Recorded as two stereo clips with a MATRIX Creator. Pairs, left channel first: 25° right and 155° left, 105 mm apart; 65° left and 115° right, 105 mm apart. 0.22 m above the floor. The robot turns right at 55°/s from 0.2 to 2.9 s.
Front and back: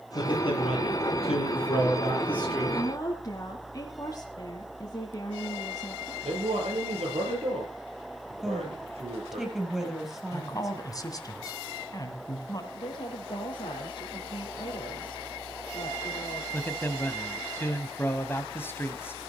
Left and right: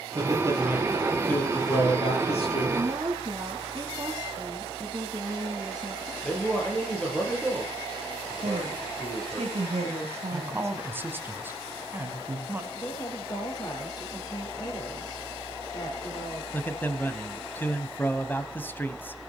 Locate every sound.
0.1 s a man speaking: 65° right, 6.5 m; by 2.6 s 65° left, 6.5 m
2.7 s a woman speaking: 80° right, 1.8 m; by 6.1 s 70° right, 1.8 m
6.2 s a man speaking: 150° left, 5.5 m
8.4 s a woman speaking: 115° right, 4 m
10.3 s a woman speaking: 55° right, 2 m
12.7 s a woman speaking: 15° left, 4.5 m
16.5 s a man speaking: 20° left, 1.0 m